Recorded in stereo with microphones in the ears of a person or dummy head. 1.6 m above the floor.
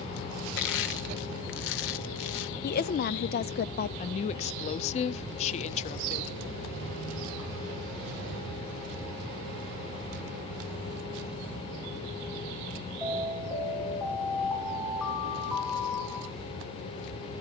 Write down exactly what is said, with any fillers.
He is a man who does good, but A new explosive? She interrupted.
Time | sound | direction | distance
0.6 | crushing | 70° left (ahead or behind) | 0.7 m
2.6 | a woman speaking | 45° left (ahead or behind) | 0.5 m
4.0 | a woman speaking | 40° left (ahead or behind) | 0.5 m
13.0 | an alarm | 5° left (ahead or behind) | 2 m